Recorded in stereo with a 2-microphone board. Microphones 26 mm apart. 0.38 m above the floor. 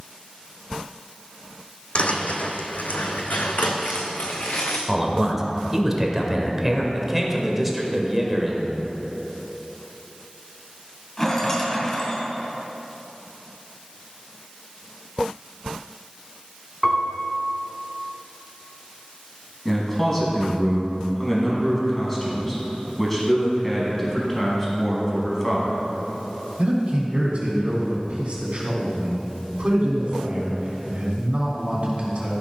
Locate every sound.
1.9 s footsteps: 55° left (ahead or behind), 1.1 m; by 4.8 s 65° left (ahead or behind), 2 m
4.9 s a man speaking: 10° right (ahead or behind), 1.7 m
6.9 s a man speaking: 15° right (ahead or behind), 1.7 m
11.2 s a rattle: 20° left (ahead or behind), 2.5 m
16.8 s a piano: 5° left (ahead or behind), 1.8 m
19.6 s a man speaking: 15° left (ahead or behind), 3.5 m
26.6 s a man speaking: 40° right (ahead or behind), 3.5 m